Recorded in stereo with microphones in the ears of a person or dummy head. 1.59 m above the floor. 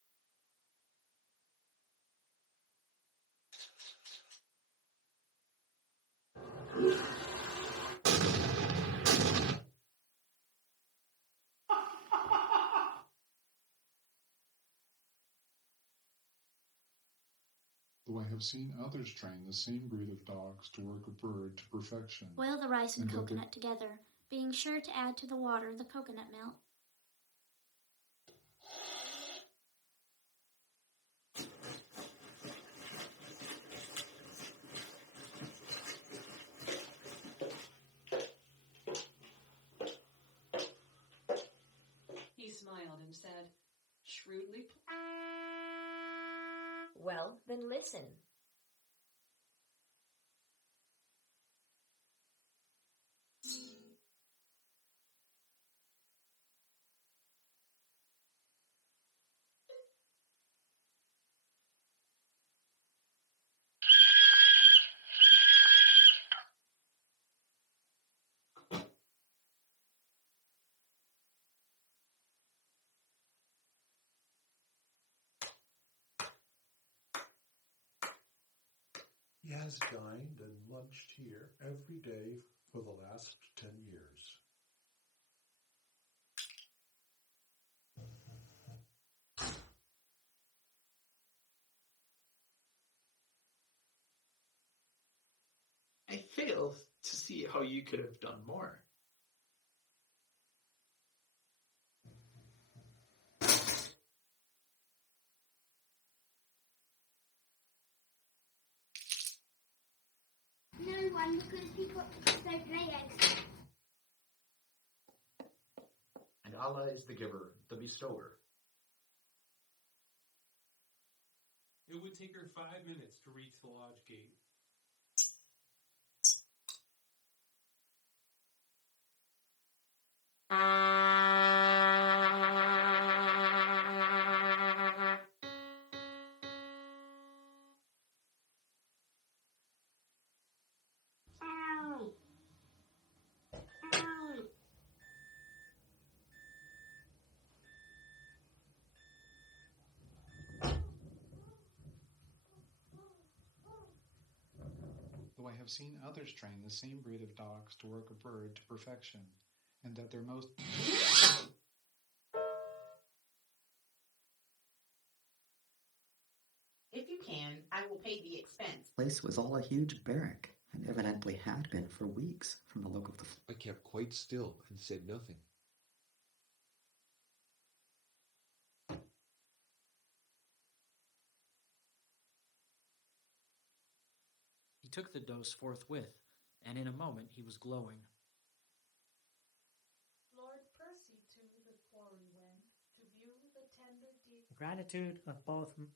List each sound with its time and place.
3.5 s a camera shutter: 45° left (ahead or behind), 4.5 m
6.3 s a toilet flushing: 55° left (ahead or behind), 5 m
8.0 s an explosion: 75° right (ahead or behind), 1.2 m
11.7 s laughter: 50° right (ahead or behind), 0.9 m
18.1 s a man speaking: 25° right (ahead or behind), 1.7 m
22.4 s a woman speaking: 80° right, 1.1 m
28.3 s a hiss: 10° left (ahead or behind), 3 m
31.3 s a rattle: 45° left (ahead or behind), 5.5 m
36.7 s footsteps: 35° left (ahead or behind), 1.9 m
42.4 s a woman speaking: 35° left (ahead or behind), 6.5 m
44.9 s a trumpet: 20° left (ahead or behind), 6.5 m
47.0 s a woman speaking: 10° left (ahead or behind), 1.1 m
53.4 s a clunk: 30° left (ahead or behind), 4 m
59.7 s a cowbell: 30° left (ahead or behind), 4 m
63.8 s a scream: 15° right (ahead or behind), 0.9 m
68.6 s a thud: 30° left (ahead or behind), 2.5 m
75.4 s a clap: 65° left (ahead or behind), 2.5 m
79.4 s a man speaking: 60° left (ahead or behind), 2 m
86.4 s crushing: 65° left (ahead or behind), 2.5 m
88.0 s a pop: 90° left, 1.6 m
89.4 s a door slam: 25° left (ahead or behind), 4 m
96.1 s a man speaking: 70° left (ahead or behind), 3 m
102.0 s a pop: 55° left (ahead or behind), 1.1 m
109.0 s crumpling: 35° right (ahead or behind), 1.1 m
110.7 s a child speaking: 55° left (ahead or behind), 1.1 m
115.1 s knocking: 55° right (ahead or behind), 1.3 m
116.4 s a man speaking: 10° left (ahead or behind), 2.5 m
121.9 s a man speaking: 80° left, 3.5 m
125.2 s hammering: 45° left (ahead or behind), 5.5 m
126.7 s chewing: 20° left (ahead or behind), 1.1 m
130.5 s a trumpet: 30° left (ahead or behind), 0.6 m
135.4 s a piano: 40° right (ahead or behind), 0.8 m
141.3 s a cat meowing: centre (ahead or behind), 1.2 m
143.5 s an alarm: 15° left (ahead or behind), 3.5 m
150.0 s a bird: 45° left (ahead or behind), 1.8 m
155.4 s a man speaking: 5° right (ahead or behind), 1.8 m
160.6 s a zipper: 30° right (ahead or behind), 1.4 m
162.3 s a piano: 30° left (ahead or behind), 5.5 m
166.9 s a woman speaking: 15° left (ahead or behind), 3.5 m
169.0 s a man speaking: 60° right (ahead or behind), 0.8 m
173.5 s a man speaking: 30° right (ahead or behind), 0.6 m
178.9 s a thud: 60° left (ahead or behind), 4 m
184.8 s a man speaking: 60° left (ahead or behind), 0.7 m
190.3 s a woman speaking: 40° left (ahead or behind), 7 m
194.5 s a man speaking: 40° left (ahead or behind), 0.7 m